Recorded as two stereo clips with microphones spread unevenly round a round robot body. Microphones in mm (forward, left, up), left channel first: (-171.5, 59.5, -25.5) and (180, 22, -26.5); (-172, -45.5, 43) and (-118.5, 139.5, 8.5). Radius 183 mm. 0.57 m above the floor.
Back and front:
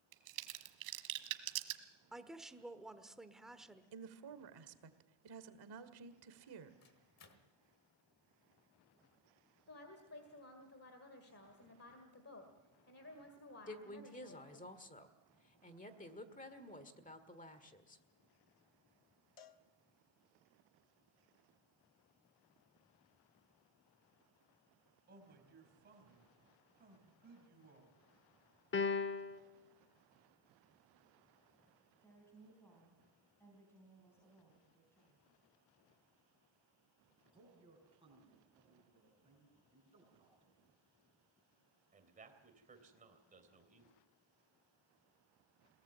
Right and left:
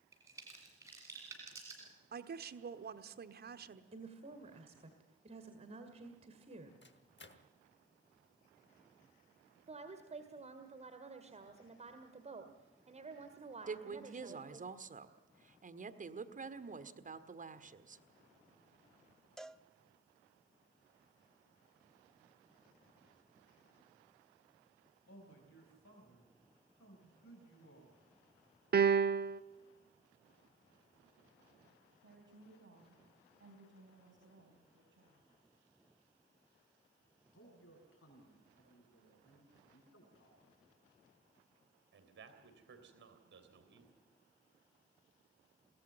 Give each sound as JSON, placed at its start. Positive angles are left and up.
{"t": 0.1, "sound": "a crack", "azimuth_deg": -10, "distance_m": 1.4}
{"t": 2.1, "sound": "a woman speaking", "azimuth_deg": 85, "distance_m": 1.2}
{"t": 3.9, "sound": "a woman speaking", "azimuth_deg": 10, "distance_m": 1.8}
{"t": 6.8, "sound": "a microwave", "azimuth_deg": -135, "distance_m": 1.5}
{"t": 9.7, "sound": "a woman speaking", "azimuth_deg": 125, "distance_m": 1.9}
{"t": 13.7, "sound": "a woman speaking", "azimuth_deg": 110, "distance_m": 1.6}
{"t": 19.4, "sound": "a cowbell", "azimuth_deg": 160, "distance_m": 0.9}
{"t": 25.1, "sound": "a man speaking", "azimuth_deg": -70, "distance_m": 4.0}
{"t": 28.7, "sound": "a piano", "azimuth_deg": 115, "distance_m": 0.7}
{"t": 32.0, "sound": "a woman speaking", "azimuth_deg": 90, "distance_m": 4.0}
{"t": 37.3, "sound": "a man speaking", "azimuth_deg": -85, "distance_m": 6.5}
{"t": 41.9, "sound": "a man speaking", "azimuth_deg": 60, "distance_m": 3.0}